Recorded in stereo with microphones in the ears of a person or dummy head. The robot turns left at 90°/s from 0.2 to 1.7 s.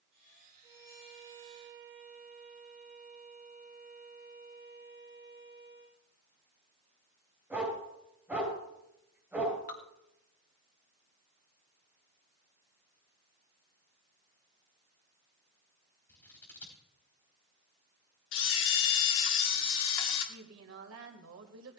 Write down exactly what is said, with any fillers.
We've been our landlord, we look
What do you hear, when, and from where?
0.6 s a violin: 25° right, 1.5 m; by 6.0 s 120° right, 1.5 m
7.5 s a dog barking: 5° right (ahead or behind), 6 m
9.7 s dripping: 45° left (ahead or behind), 1.9 m
16.1 s scissors: 20° left (ahead or behind), 4 m
18.3 s a camera shutter: 75° left (ahead or behind), 2.5 m
20.3 s a woman speaking: 80° right, 1.9 m